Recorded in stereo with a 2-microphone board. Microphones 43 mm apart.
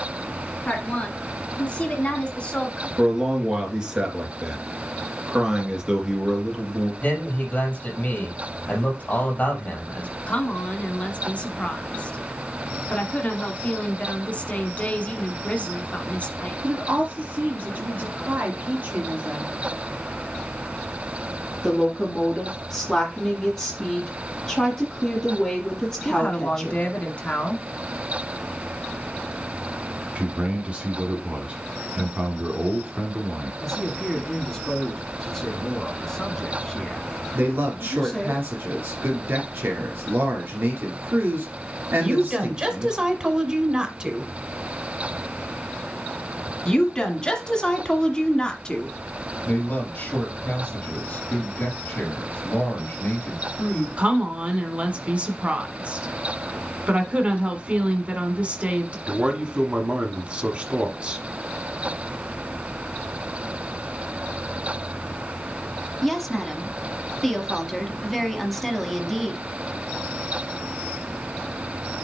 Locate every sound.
0.7 s a woman speaking: 30° left (ahead or behind), 2.5 m; by 2.9 s 25° left (ahead or behind), 1.6 m
3.0 s a man speaking: 20° right (ahead or behind), 2.5 m
7.0 s a man speaking: 40° left (ahead or behind), 3.5 m
10.3 s a woman speaking: 35° left (ahead or behind), 1.4 m
16.6 s a woman speaking: 45° right (ahead or behind), 3.5 m
21.6 s a woman speaking: 15° left (ahead or behind), 1.9 m
26.1 s a woman speaking: 35° left (ahead or behind), 1.2 m
30.1 s a man speaking: 25° right (ahead or behind), 1.5 m
33.6 s a man speaking: 15° left (ahead or behind), 1.3 m
37.3 s a man speaking: 55° right (ahead or behind), 2 m
42.0 s a woman speaking: 20° right (ahead or behind), 1.4 m
46.6 s a woman speaking: 20° left (ahead or behind), 1.4 m
49.4 s a man speaking: 45° left (ahead or behind), 3.5 m
54.0 s a woman speaking: 30° right (ahead or behind), 1.4 m
59.1 s a man speaking: 25° right (ahead or behind), 1.4 m
66.0 s a woman speaking: 5° left (ahead or behind), 1.2 m